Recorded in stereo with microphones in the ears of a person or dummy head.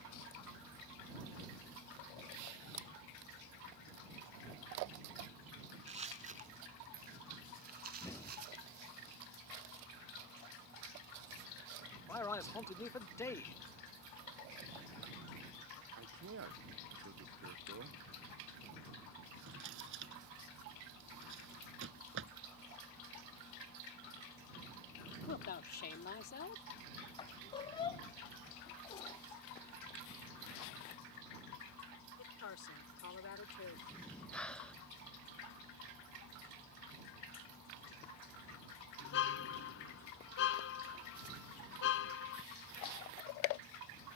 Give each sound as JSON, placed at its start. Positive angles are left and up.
{"t": 5.7, "sound": "footsteps", "side_deg": -35}
{"t": 8.0, "sound": "an explosion", "side_deg": 20}
{"t": 12.1, "sound": "a man speaking", "side_deg": 15}
{"t": 15.9, "sound": "a man speaking", "side_deg": -60}
{"t": 19.5, "sound": "a drawer", "side_deg": -70}
{"t": 25.3, "sound": "a man speaking", "side_deg": 50}
{"t": 27.2, "sound": "a squeak", "side_deg": 25}
{"t": 32.2, "sound": "a woman speaking", "side_deg": 85}
{"t": 33.9, "sound": "breathing", "side_deg": 5}
{"t": 39.0, "sound": "a car horn", "side_deg": 70}